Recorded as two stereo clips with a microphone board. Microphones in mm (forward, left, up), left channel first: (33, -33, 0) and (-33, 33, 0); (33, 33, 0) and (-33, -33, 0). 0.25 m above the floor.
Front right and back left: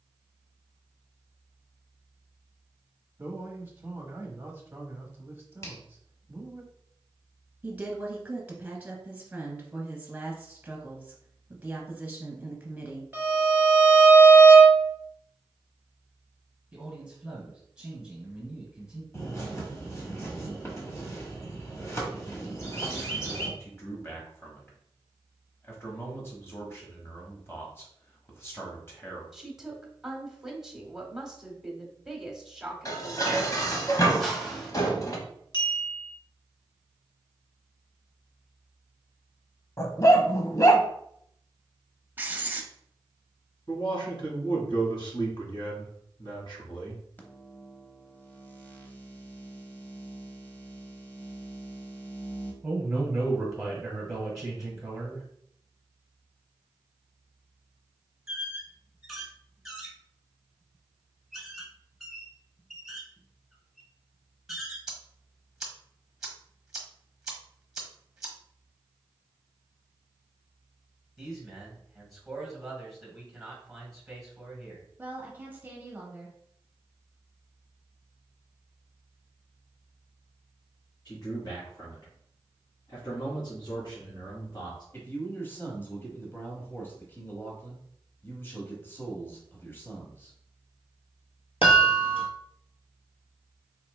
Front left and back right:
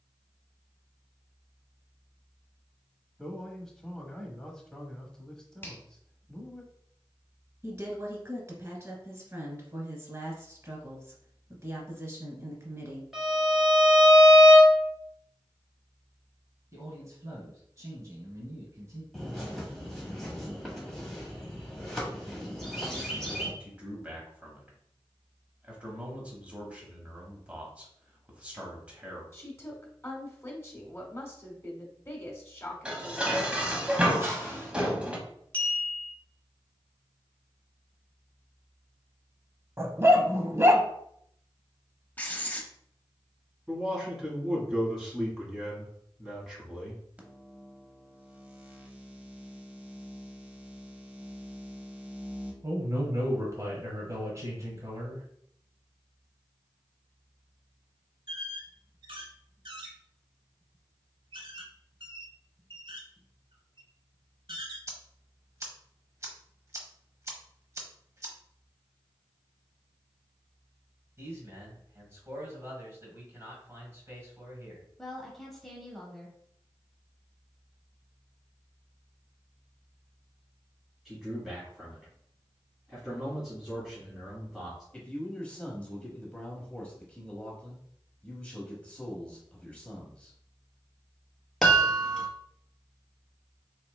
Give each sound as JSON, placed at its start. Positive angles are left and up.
{"t": 3.2, "sound": "a man speaking", "azimuth_deg": 120, "distance_m": 1.0}
{"t": 5.6, "sound": "a finger snap", "azimuth_deg": -5, "distance_m": 1.0}
{"t": 7.6, "sound": "a woman speaking", "azimuth_deg": -165, "distance_m": 1.2}
{"t": 13.1, "sound": "a violin", "azimuth_deg": 145, "distance_m": 1.4}
{"t": 16.7, "sound": "a man speaking", "azimuth_deg": -150, "distance_m": 1.5}
{"t": 19.1, "sound": "a bird", "azimuth_deg": -35, "distance_m": 1.4}
{"t": 23.6, "sound": "a man speaking", "azimuth_deg": -70, "distance_m": 1.1}
{"t": 29.3, "sound": "a woman speaking", "azimuth_deg": 55, "distance_m": 1.1}
{"t": 32.9, "sound": "dishes clattering", "azimuth_deg": -60, "distance_m": 0.8}
{"t": 34.2, "sound": "a whoosh", "azimuth_deg": -135, "distance_m": 1.4}
{"t": 35.5, "sound": "a clink", "azimuth_deg": -25, "distance_m": 1.5}
{"t": 39.8, "sound": "a dog barking", "azimuth_deg": -85, "distance_m": 0.5}
{"t": 42.2, "sound": "writing", "azimuth_deg": 90, "distance_m": 0.6}
{"t": 43.7, "sound": "a man speaking", "azimuth_deg": -45, "distance_m": 1.9}
{"t": 47.2, "sound": "a microwave", "azimuth_deg": -80, "distance_m": 0.7}
{"t": 52.6, "sound": "a man speaking", "azimuth_deg": -145, "distance_m": 1.1}
{"t": 58.3, "sound": "a squeak", "azimuth_deg": -140, "distance_m": 1.1}
{"t": 64.9, "sound": "ticking", "azimuth_deg": -145, "distance_m": 1.2}
{"t": 71.2, "sound": "a man speaking", "azimuth_deg": -135, "distance_m": 1.6}
{"t": 75.0, "sound": "a woman speaking", "azimuth_deg": 130, "distance_m": 1.2}
{"t": 81.0, "sound": "a man speaking", "azimuth_deg": -50, "distance_m": 1.8}
{"t": 84.9, "sound": "a man speaking", "azimuth_deg": -15, "distance_m": 1.1}
{"t": 91.6, "sound": "a chime", "azimuth_deg": -40, "distance_m": 1.1}